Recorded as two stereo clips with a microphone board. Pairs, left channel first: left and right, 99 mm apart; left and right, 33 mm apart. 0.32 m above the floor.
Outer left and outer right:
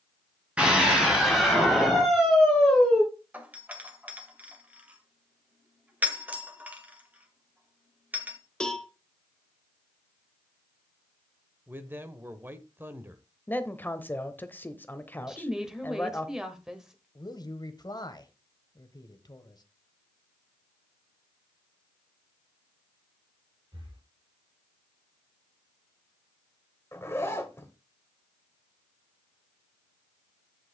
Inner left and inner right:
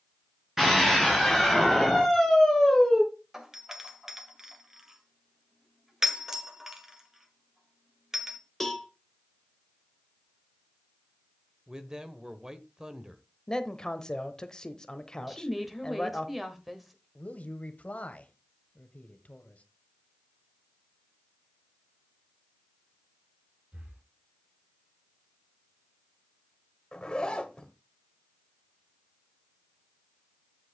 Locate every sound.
0.6 s a scream: 10° right (ahead or behind), 3.5 m; by 3.0 s 10° left (ahead or behind), 5 m
3.3 s a doorbell: 15° right (ahead or behind), 1.4 m
8.6 s a cowbell: 5° left (ahead or behind), 1.3 m
11.7 s a man speaking: 20° right (ahead or behind), 0.9 m
13.5 s a man speaking: 20° left (ahead or behind), 1.0 m
15.3 s a woman speaking: 5° right (ahead or behind), 1.3 m
17.1 s a man speaking: 45° left (ahead or behind), 1.3 m
23.7 s breathing: 50° right (ahead or behind), 3.5 m
26.9 s a zipper: 25° left (ahead or behind), 1.5 m